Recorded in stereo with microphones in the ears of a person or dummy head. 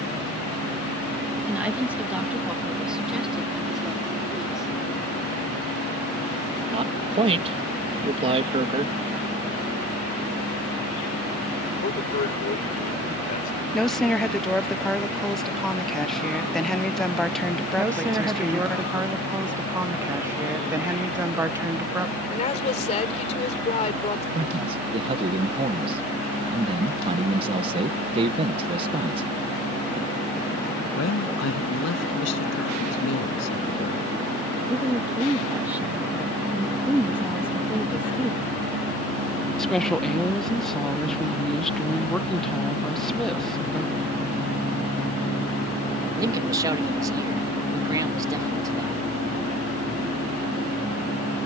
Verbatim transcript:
In Ivan's of Doctor Popper was suggested by his love for movies. Not quite, replied Herbert. No sooner had the door of the parlor closed upon the cashier than Henry Dunbar turned abruptly to Mister Newcomb. No sooner had the door of the parlor closed upon the cashier than Henry Dunbar turned abruptly. And as was said, he to his bride brought the contents. They huddled in corners, and then, finding themselves safe, gave vent to their spirits. Well, I have left Mister Trump's meal, said the girl. Even the king has shame, and the queen desires to fill his seat. Special ales and cigars were used during working time by smiths and boatmen. Lincoln was shouting in his ear, but Graham was deafened to that.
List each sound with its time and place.
1.4 s a woman speaking: 5° right (ahead or behind); by 4.7 s centre (ahead or behind)
6.7 s a man speaking: 25° right (ahead or behind)
11.8 s a man speaking: 40° left (ahead or behind)
13.7 s a woman speaking: 5° left (ahead or behind)
17.8 s a woman speaking: 20° right (ahead or behind)
22.3 s a woman speaking: 45° left (ahead or behind)
24.4 s a man speaking: 30° right (ahead or behind)
30.9 s a man speaking: 70° left (ahead or behind)
34.7 s a woman speaking: 5° right (ahead or behind)
39.6 s a woman speaking: 10° left (ahead or behind)
46.2 s a man speaking: 15° right (ahead or behind)